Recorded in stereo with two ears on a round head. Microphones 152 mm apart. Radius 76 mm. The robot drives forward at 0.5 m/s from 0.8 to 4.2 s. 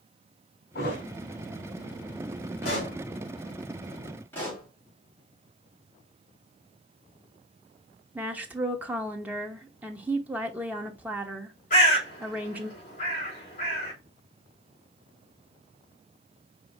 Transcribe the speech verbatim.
Mash through a colander and heap lightly on a platter, arranging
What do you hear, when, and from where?
0.8 s a thud: 65° left (ahead or behind), 3 m
2.6 s a pop: 60° left (ahead or behind), 2 m; by 3.0 s 55° left (ahead or behind), 2 m
4.3 s a pop: 10° left (ahead or behind), 3 m
8.2 s a woman speaking: 10° right (ahead or behind), 0.7 m
11.7 s a bird: 45° left (ahead or behind), 3 m